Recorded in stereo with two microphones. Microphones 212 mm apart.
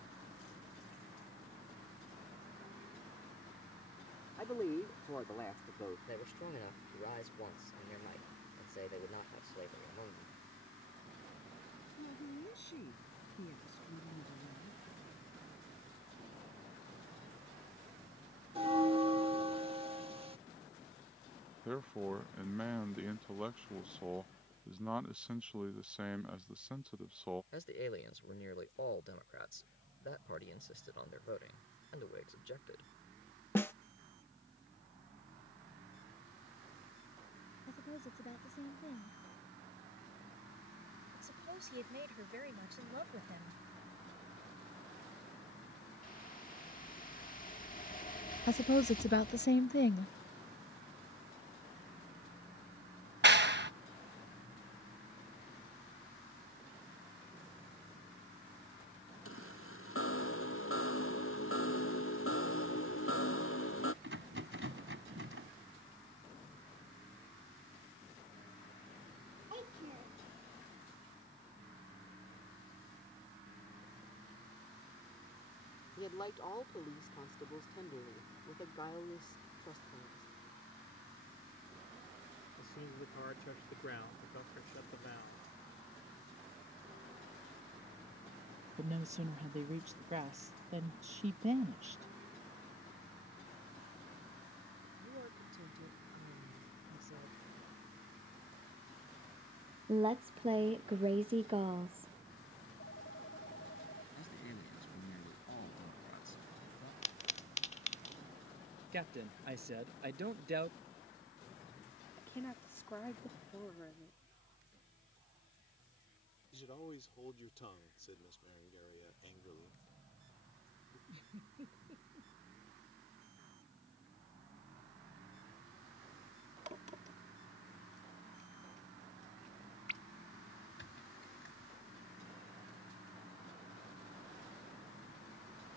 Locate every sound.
4.4 s a man speaking: 10° left (ahead or behind)
6.1 s a man speaking: 45° left (ahead or behind)
12.0 s a woman speaking: 55° left (ahead or behind)
18.6 s a bell: 25° right (ahead or behind)
21.6 s a man speaking: 5° right (ahead or behind)
27.5 s a man speaking: 70° left (ahead or behind)
33.5 s a snare drum: 10° left (ahead or behind)
37.7 s a woman speaking: 30° left (ahead or behind)
41.1 s a woman speaking: 55° right (ahead or behind)
46.0 s a whoosh: 40° left (ahead or behind)
48.5 s a woman speaking: 55° left (ahead or behind)
53.2 s a clap: 55° right (ahead or behind)
59.2 s a chime: 90° left
64.0 s a rattle: 70° right (ahead or behind)
69.5 s a child speaking: 35° right (ahead or behind)
76.0 s a man speaking: 20° left (ahead or behind)
82.6 s a man speaking: 75° left (ahead or behind)
88.8 s a woman speaking: 30° right (ahead or behind)
94.8 s a woman speaking: 70° right (ahead or behind)
99.9 s a woman speaking: 25° right (ahead or behind)
102.6 s a phone ringing: 70° left (ahead or behind)
104.2 s a man speaking: 65° left (ahead or behind)
107.0 s a pop: 30° left (ahead or behind)
108.9 s a man speaking: 50° right (ahead or behind)
112.2 s a woman speaking: 10° left (ahead or behind)
116.5 s a man speaking: 25° left (ahead or behind)
121.1 s a giggle: 25° right (ahead or behind)
126.7 s a crack: 30° right (ahead or behind)
130.8 s a squeak: 65° left (ahead or behind)